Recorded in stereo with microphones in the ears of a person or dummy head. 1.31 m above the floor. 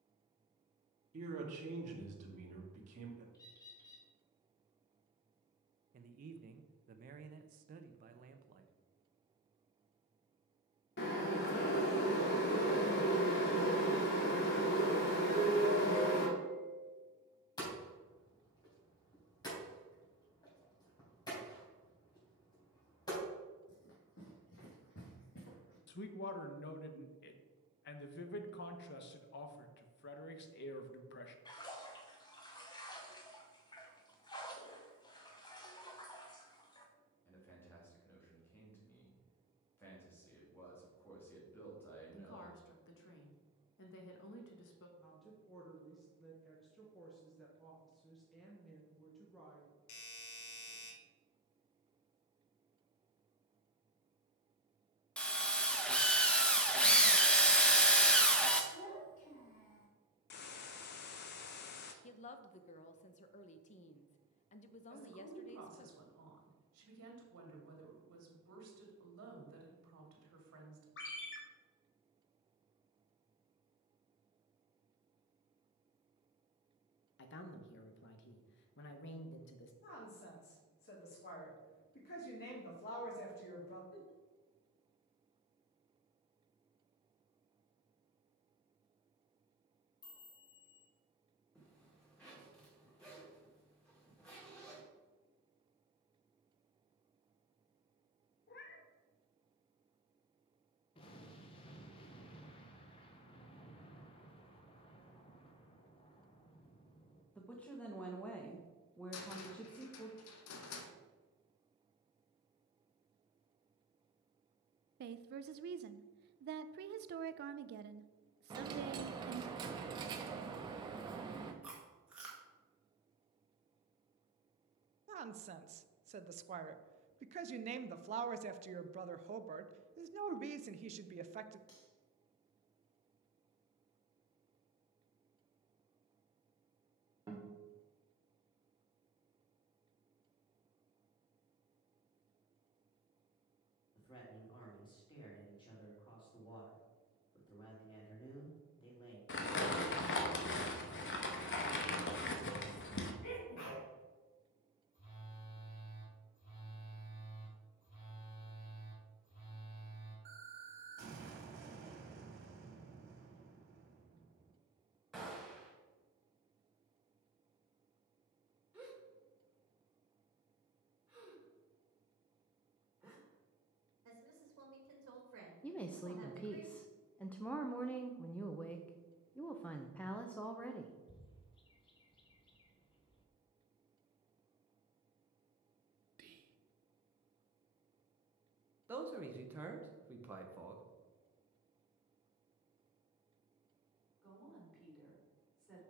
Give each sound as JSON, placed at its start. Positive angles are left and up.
{"t": 1.1, "sound": "a man speaking", "side_deg": -40, "distance_m": 2.0}
{"t": 3.3, "sound": "a bird", "side_deg": 20, "distance_m": 1.3}
{"t": 5.9, "sound": "a man speaking", "side_deg": -40, "distance_m": 0.7}
{"t": 11.0, "sound": "boiling", "side_deg": 55, "distance_m": 1.4}
{"t": 15.3, "sound": "a doorbell", "side_deg": 75, "distance_m": 3.5}
{"t": 17.6, "sound": "hammering", "side_deg": 20, "distance_m": 3.5}
{"t": 23.7, "sound": "running footsteps", "side_deg": 65, "distance_m": 3.0}
{"t": 25.9, "sound": "a man speaking", "side_deg": 60, "distance_m": 0.9}
{"t": 31.4, "sound": "a splash", "side_deg": 15, "distance_m": 0.8}
{"t": 37.2, "sound": "a man speaking", "side_deg": 10, "distance_m": 2.5}
{"t": 42.1, "sound": "a woman speaking", "side_deg": 65, "distance_m": 1.2}
{"t": 45.0, "sound": "a woman speaking", "side_deg": 0, "distance_m": 1.5}
{"t": 49.9, "sound": "a doorbell", "side_deg": 65, "distance_m": 1.2}
{"t": 55.2, "sound": "a drill", "side_deg": 5, "distance_m": 0.8}
{"t": 58.7, "sound": "a child speaking", "side_deg": 45, "distance_m": 3.0}
{"t": 60.3, "sound": "a hiss", "side_deg": 50, "distance_m": 0.7}
{"t": 62.0, "sound": "a woman speaking", "side_deg": 40, "distance_m": 0.7}
{"t": 64.9, "sound": "a woman speaking", "side_deg": -80, "distance_m": 2.5}
{"t": 71.0, "sound": "a ringtone", "side_deg": 65, "distance_m": 2.0}
{"t": 77.2, "sound": "a man speaking", "side_deg": 60, "distance_m": 1.0}
{"t": 79.8, "sound": "a woman speaking", "side_deg": 50, "distance_m": 2.0}
{"t": 83.9, "sound": "a giggle", "side_deg": 70, "distance_m": 2.5}
{"t": 90.0, "sound": "a chime", "side_deg": 20, "distance_m": 4.0}
{"t": 91.5, "sound": "a zipper", "side_deg": 5, "distance_m": 1.9}
{"t": 98.5, "sound": "a cat meowing", "side_deg": 50, "distance_m": 0.9}
{"t": 101.0, "sound": "an explosion", "side_deg": 25, "distance_m": 0.9}
{"t": 107.3, "sound": "a woman speaking", "side_deg": 5, "distance_m": 1.2}
{"t": 109.1, "sound": "a cupboard door", "side_deg": 80, "distance_m": 0.9}
{"t": 115.0, "sound": "a woman speaking", "side_deg": -55, "distance_m": 0.5}
{"t": 118.5, "sound": "a dropped coin", "side_deg": -25, "distance_m": 0.7}
{"t": 121.6, "sound": "chewing", "side_deg": -5, "distance_m": 1.3}
{"t": 125.1, "sound": "a woman speaking", "side_deg": -35, "distance_m": 0.5}
{"t": 131.7, "sound": "cutlery clinking", "side_deg": 20, "distance_m": 1.3}
{"t": 137.3, "sound": "a guitar", "side_deg": -15, "distance_m": 1.7}
{"t": 143.9, "sound": "a man speaking", "side_deg": 20, "distance_m": 2.5}
{"t": 149.3, "sound": "crumpling", "side_deg": 60, "distance_m": 0.9}
{"t": 153.2, "sound": "a sneeze", "side_deg": 85, "distance_m": 3.0}
{"t": 154.9, "sound": "a phone buzzing", "side_deg": 40, "distance_m": 4.0}
{"t": 160.2, "sound": "an explosion", "side_deg": -60, "distance_m": 1.7}
{"t": 165.1, "sound": "a gunshot", "side_deg": 0, "distance_m": 1.4}
{"t": 168.7, "sound": "a gasp", "side_deg": -5, "distance_m": 1.8}
{"t": 174.1, "sound": "a woman speaking", "side_deg": -75, "distance_m": 1.8}
{"t": 175.6, "sound": "a woman speaking", "side_deg": 5, "distance_m": 0.7}
{"t": 181.1, "sound": "a bird", "side_deg": 20, "distance_m": 0.6}
{"t": 186.2, "sound": "whispering", "side_deg": -45, "distance_m": 0.5}
{"t": 188.9, "sound": "a man speaking", "side_deg": -10, "distance_m": 1.0}
{"t": 194.2, "sound": "a woman speaking", "side_deg": 0, "distance_m": 4.0}